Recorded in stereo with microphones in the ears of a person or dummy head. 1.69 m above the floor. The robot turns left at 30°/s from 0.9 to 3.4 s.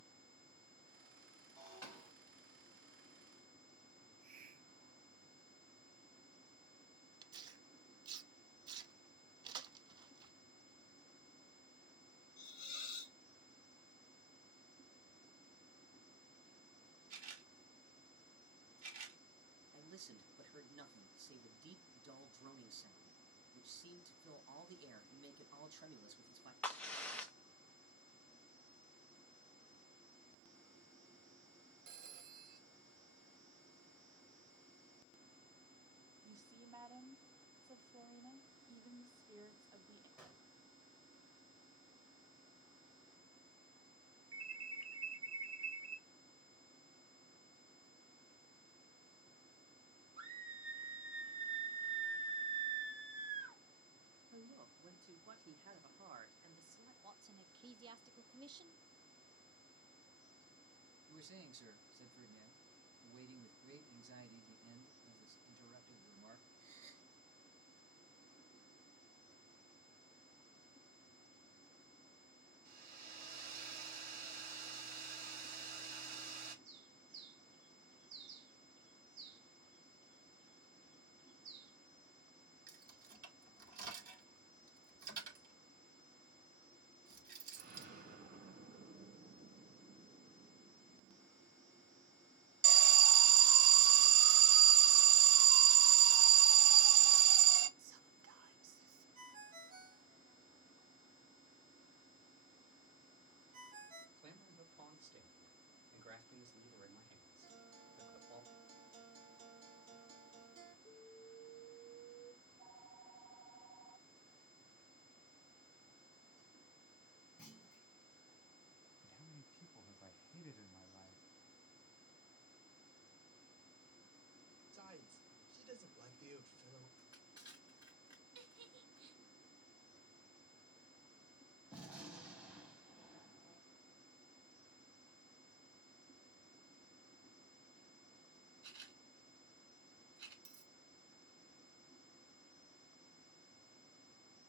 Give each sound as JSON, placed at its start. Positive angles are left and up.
{"t": 1.6, "sound": "breaking glass", "side_deg": 20, "distance_m": 3.0}
{"t": 4.0, "sound": "a hiss", "side_deg": -40, "distance_m": 0.6}
{"t": 7.2, "sound": "tearing paper", "side_deg": -30, "distance_m": 0.5}
{"t": 12.4, "sound": "a hiss", "side_deg": 50, "distance_m": 0.9}
{"t": 17.1, "sound": "a camera shutter", "side_deg": -55, "distance_m": 2.0}
{"t": 19.7, "sound": "a man speaking", "side_deg": -65, "distance_m": 2.0}
{"t": 26.6, "sound": "a crack", "side_deg": 15, "distance_m": 0.7}
{"t": 31.9, "sound": "a phone ringing", "side_deg": -65, "distance_m": 1.4}
{"t": 36.2, "sound": "a woman speaking", "side_deg": -20, "distance_m": 1.0}
{"t": 40.2, "sound": "a gunshot", "side_deg": 0, "distance_m": 1.3}
{"t": 44.3, "sound": "an alarm", "side_deg": -80, "distance_m": 0.7}
{"t": 50.2, "sound": "a scream", "side_deg": -45, "distance_m": 2.0}
{"t": 54.3, "sound": "a woman speaking", "side_deg": -35, "distance_m": 0.8}
{"t": 57.0, "sound": "a woman speaking", "side_deg": -30, "distance_m": 0.7}
{"t": 61.1, "sound": "a man speaking", "side_deg": -65, "distance_m": 1.9}
{"t": 66.6, "sound": "a gasp", "side_deg": -45, "distance_m": 1.6}
{"t": 72.7, "sound": "a hair dryer", "side_deg": -55, "distance_m": 3.5}
{"t": 76.7, "sound": "a bird", "side_deg": -45, "distance_m": 3.5}
{"t": 82.7, "sound": "keys jangling", "side_deg": -55, "distance_m": 3.5}
{"t": 87.6, "sound": "an explosion", "side_deg": -50, "distance_m": 3.0}
{"t": 92.6, "sound": "an alarm", "side_deg": -65, "distance_m": 0.7}
{"t": 97.8, "sound": "whispering", "side_deg": -70, "distance_m": 0.6}
{"t": 99.2, "sound": "a ringtone", "side_deg": -45, "distance_m": 2.5}
{"t": 104.2, "sound": "a man speaking", "side_deg": -40, "distance_m": 3.5}
{"t": 107.4, "sound": "a guitar", "side_deg": -30, "distance_m": 1.6}
{"t": 110.8, "sound": "an alarm", "side_deg": -25, "distance_m": 3.0}
{"t": 112.4, "sound": "a phone ringing", "side_deg": -45, "distance_m": 3.5}
{"t": 117.4, "sound": "a clunk", "side_deg": 0, "distance_m": 1.4}
{"t": 119.0, "sound": "a man speaking", "side_deg": 10, "distance_m": 1.0}
{"t": 124.7, "sound": "a man speaking", "side_deg": -35, "distance_m": 1.7}
{"t": 127.0, "sound": "crushing", "side_deg": -15, "distance_m": 1.1}
{"t": 128.3, "sound": "a giggle", "side_deg": -65, "distance_m": 0.8}
{"t": 131.7, "sound": "a gunshot", "side_deg": -10, "distance_m": 1.3}
{"t": 138.6, "sound": "a camera shutter", "side_deg": -70, "distance_m": 1.9}
{"t": 140.4, "sound": "a dropped coin", "side_deg": -45, "distance_m": 4.0}